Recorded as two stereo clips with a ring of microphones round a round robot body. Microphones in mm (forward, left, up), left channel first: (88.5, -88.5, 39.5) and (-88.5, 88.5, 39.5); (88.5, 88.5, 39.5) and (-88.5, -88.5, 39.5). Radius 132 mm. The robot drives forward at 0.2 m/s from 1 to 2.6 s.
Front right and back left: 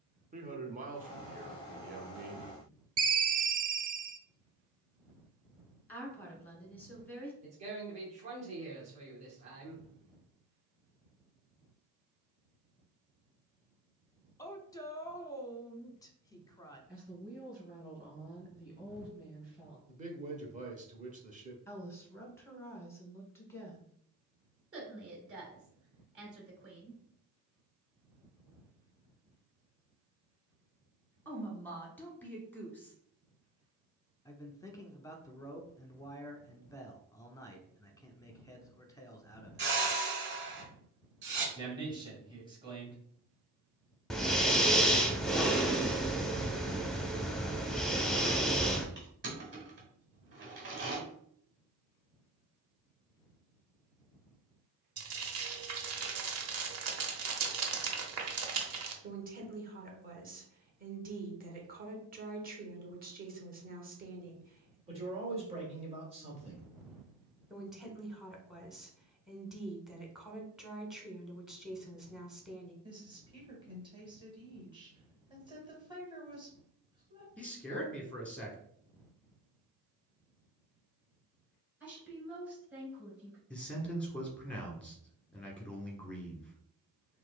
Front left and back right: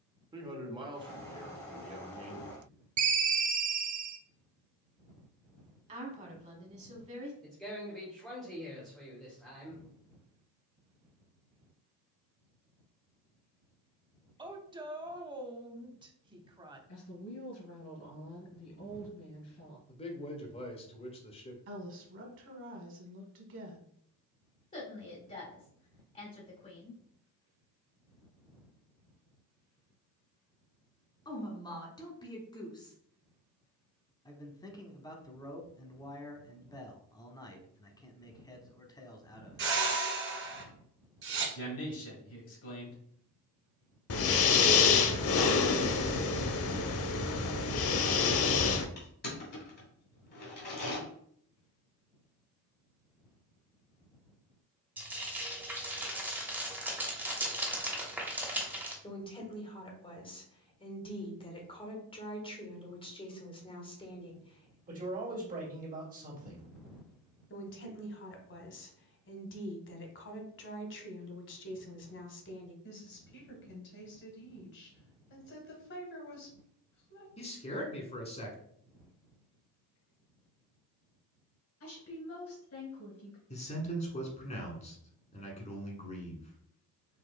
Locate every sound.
0.3 s a man speaking: 165° left, 1.0 m; by 2.6 s 170° left, 1.2 m
3.0 s a ringtone: straight behind, 0.6 m
5.9 s a woman speaking: 120° right, 1.2 m
7.4 s a man speaking: 130° left, 1.3 m
14.4 s a woman speaking: 100° right, 0.7 m
16.9 s a woman speaking: 50° left, 2.5 m
19.9 s a man speaking: 95° left, 1.0 m
21.7 s a woman speaking: 125° right, 1.2 m
24.7 s a woman speaking: 100° left, 1.9 m
31.2 s a woman speaking: 20° left, 1.2 m
34.2 s a man speaking: 5° left, 0.8 m
39.6 s a whoosh: straight behind, 1.3 m
41.5 s a man speaking: 65° left, 1.8 m
44.1 s breathing: 40° left, 0.6 m
49.0 s crushing: 90° left, 2 m
55.0 s frying: 145° left, 0.9 m
59.0 s a woman speaking: 105° left, 1.3 m
64.9 s a man speaking: 175° right, 1.9 m
67.5 s a woman speaking: 45° left, 1.1 m
72.8 s a woman speaking: 70° left, 1.9 m
77.4 s a man speaking: 35° left, 1.2 m
81.8 s a woman speaking: 50° left, 2.5 m
83.5 s a man speaking: 35° left, 1.3 m